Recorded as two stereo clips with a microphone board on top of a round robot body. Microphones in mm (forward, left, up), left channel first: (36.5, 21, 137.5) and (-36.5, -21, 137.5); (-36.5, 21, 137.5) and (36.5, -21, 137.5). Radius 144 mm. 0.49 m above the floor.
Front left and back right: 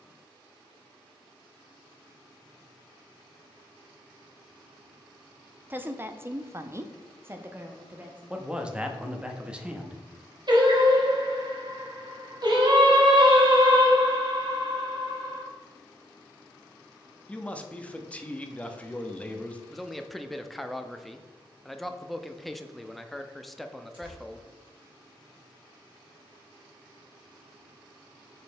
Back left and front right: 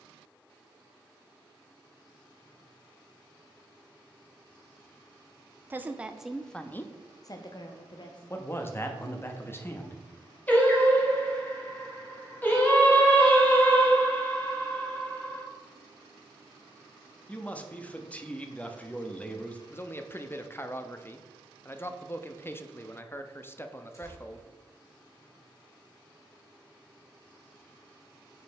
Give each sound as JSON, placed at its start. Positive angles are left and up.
{"t": 5.7, "sound": "a woman speaking", "azimuth_deg": -90, "distance_m": 0.9}
{"t": 8.3, "sound": "a man speaking", "azimuth_deg": 145, "distance_m": 1.2}
{"t": 10.5, "sound": "singing", "azimuth_deg": -145, "distance_m": 1.9}
{"t": 17.3, "sound": "a man speaking", "azimuth_deg": 90, "distance_m": 1.0}
{"t": 19.7, "sound": "a man speaking", "azimuth_deg": 115, "distance_m": 0.8}
{"t": 23.9, "sound": "tearing paper", "azimuth_deg": -155, "distance_m": 3.5}